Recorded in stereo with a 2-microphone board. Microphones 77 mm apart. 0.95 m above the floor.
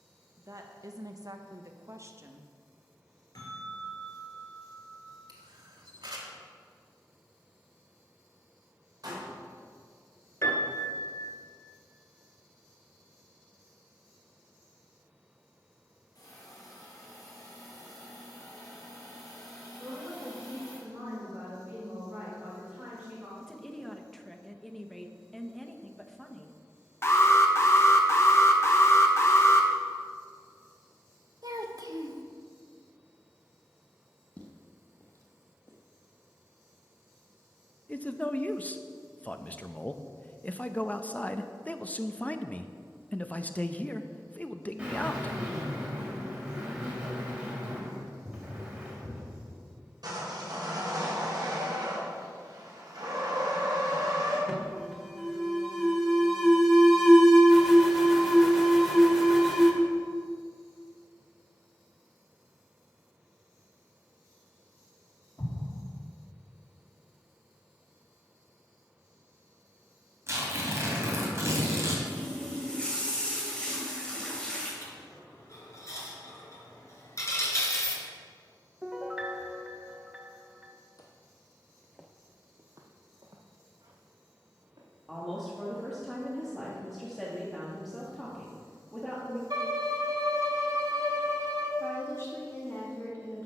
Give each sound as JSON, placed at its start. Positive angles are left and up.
{"t": 0.4, "sound": "a woman speaking", "side_deg": -35, "distance_m": 0.8}
{"t": 3.4, "sound": "a bell", "side_deg": 60, "distance_m": 4.0}
{"t": 5.3, "sound": "a camera shutter", "side_deg": -65, "distance_m": 1.9}
{"t": 9.0, "sound": "a pop", "side_deg": -55, "distance_m": 5.0}
{"t": 10.4, "sound": "a piano", "side_deg": 40, "distance_m": 2.5}
{"t": 16.1, "sound": "a hiss", "side_deg": 55, "distance_m": 3.5}
{"t": 19.8, "sound": "a woman speaking", "side_deg": -20, "distance_m": 4.5}
{"t": 23.4, "sound": "a woman speaking", "side_deg": 0, "distance_m": 0.9}
{"t": 27.0, "sound": "an alarm", "side_deg": 35, "distance_m": 1.1}
{"t": 31.4, "sound": "a child speaking", "side_deg": -55, "distance_m": 1.2}
{"t": 34.4, "sound": "footsteps", "side_deg": 20, "distance_m": 2.0}
{"t": 37.9, "sound": "a man speaking", "side_deg": 20, "distance_m": 0.5}
{"t": 44.8, "sound": "a drill", "side_deg": -10, "distance_m": 4.5}
{"t": 50.0, "sound": "sawing", "side_deg": -55, "distance_m": 4.5}
{"t": 54.5, "sound": "an alarm", "side_deg": -5, "distance_m": 1.8}
{"t": 65.4, "sound": "an explosion", "side_deg": 60, "distance_m": 2.5}
{"t": 70.3, "sound": "tearing paper", "side_deg": -35, "distance_m": 3.5}
{"t": 72.0, "sound": "a running tap", "side_deg": 15, "distance_m": 3.5}
{"t": 74.8, "sound": "a dropped coin", "side_deg": 45, "distance_m": 3.5}
{"t": 78.8, "sound": "a piano", "side_deg": -10, "distance_m": 1.0}
{"t": 81.0, "sound": "footsteps", "side_deg": 55, "distance_m": 1.5}
{"t": 85.1, "sound": "a woman speaking", "side_deg": 5, "distance_m": 1.6}
{"t": 89.5, "sound": "a violin", "side_deg": -55, "distance_m": 1.9}
{"t": 91.8, "sound": "a woman speaking", "side_deg": 35, "distance_m": 2.0}